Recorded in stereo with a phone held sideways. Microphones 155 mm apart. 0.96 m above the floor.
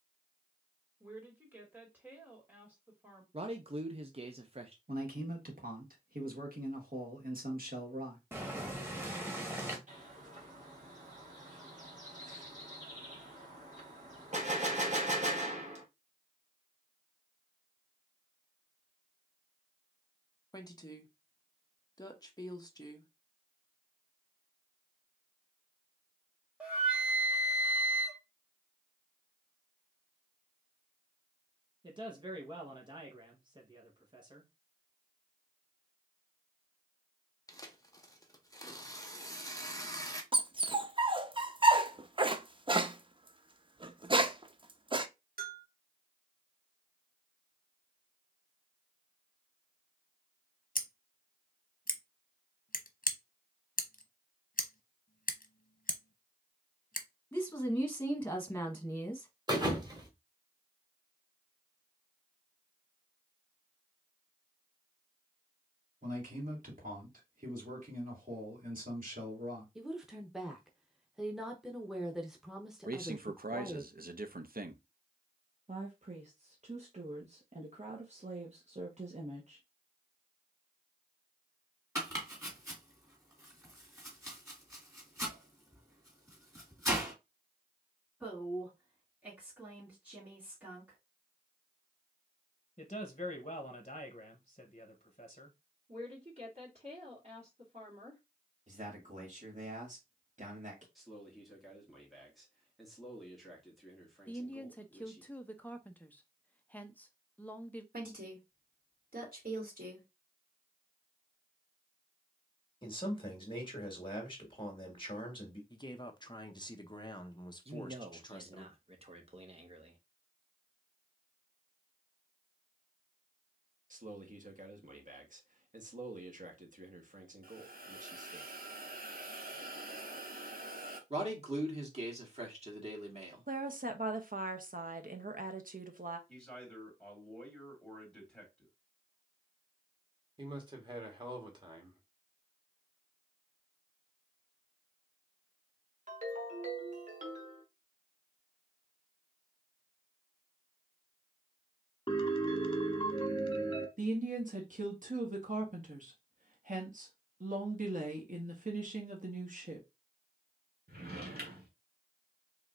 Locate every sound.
1.0 s a woman speaking: 10° right (ahead or behind), 2.5 m
3.3 s a man speaking: 40° right (ahead or behind), 0.6 m
4.9 s a man speaking: 65° right (ahead or behind), 1.6 m
8.3 s boiling: 15° right (ahead or behind), 1.4 m
9.9 s a bird: 55° right (ahead or behind), 2.0 m
14.3 s a gunshot: 50° right (ahead or behind), 1.1 m
20.5 s a woman speaking: 25° left (ahead or behind), 0.9 m
26.6 s a flute: 10° right (ahead or behind), 1.6 m
31.8 s a man speaking: 30° right (ahead or behind), 1.1 m
37.5 s tearing paper: 20° left (ahead or behind), 0.8 m
40.3 s a dog barking: 35° right (ahead or behind), 0.5 m
45.4 s a bell: 70° right (ahead or behind), 1.1 m
50.8 s scissors: 60° left (ahead or behind), 0.8 m
57.3 s a woman speaking: 10° left (ahead or behind), 1.2 m
59.5 s a thud: 25° right (ahead or behind), 1.3 m
66.0 s a man speaking: 60° right (ahead or behind), 3 m
69.8 s a woman speaking: 5° right (ahead or behind), 0.8 m
72.8 s a man speaking: 70° right (ahead or behind), 0.6 m
75.7 s a woman speaking: 45° right (ahead or behind), 1.0 m
82.0 s chopping: 20° right (ahead or behind), 2 m
88.2 s a woman speaking: 10° right (ahead or behind), 2 m
92.8 s a man speaking: 45° left (ahead or behind), 1.0 m
95.9 s a woman speaking: 50° right (ahead or behind), 2.5 m
98.7 s a man speaking: 50° right (ahead or behind), 2 m
101.0 s a man speaking: centre (ahead or behind), 1.7 m
104.3 s a woman speaking: 10° left (ahead or behind), 0.7 m
107.9 s a woman speaking: 70° right (ahead or behind), 2.5 m
112.8 s a man speaking: 30° left (ahead or behind), 1.9 m
115.7 s a man speaking: 30° left (ahead or behind), 0.7 m
117.7 s a man speaking: 40° right (ahead or behind), 1.1 m
123.9 s a man speaking: 55° right (ahead or behind), 1.2 m
127.4 s a hiss: 70° right (ahead or behind), 1.0 m
131.1 s a man speaking: 45° right (ahead or behind), 1.7 m
133.5 s a woman speaking: 60° right (ahead or behind), 0.8 m
136.3 s a man speaking: 5° left (ahead or behind), 2 m
140.4 s a man speaking: 30° right (ahead or behind), 1.6 m
146.1 s a ringtone: 50° right (ahead or behind), 1.3 m
152.1 s a piano: 30° left (ahead or behind), 0.8 m
154.0 s a woman speaking: 55° right (ahead or behind), 1.3 m
160.9 s a drawer: 80° right, 1.6 m